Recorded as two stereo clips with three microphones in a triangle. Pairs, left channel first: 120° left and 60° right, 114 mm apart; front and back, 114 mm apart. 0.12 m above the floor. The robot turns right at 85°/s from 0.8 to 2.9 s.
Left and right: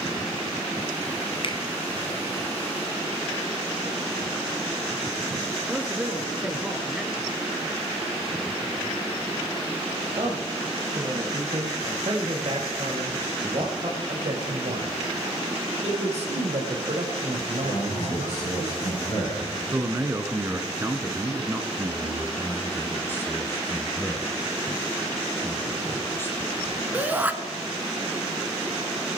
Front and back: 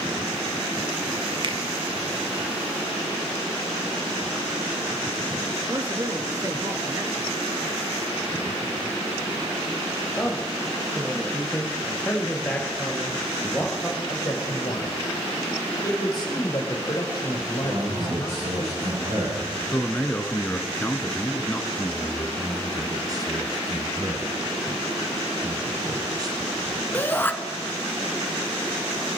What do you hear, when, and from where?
1.4 s a finger snap: 145° left, 1.9 m; by 1.6 s 160° left, 1.9 m
5.7 s a man speaking: 135° right, 1.3 m
10.2 s a man speaking: 75° right, 2 m
14.1 s a man speaking: 50° right, 5 m
17.6 s a man speaking: 170° left, 7 m
19.7 s a man speaking: 50° right, 1.2 m
22.4 s a man speaking: 175° left, 1.8 m
26.9 s a shout: 25° right, 1.1 m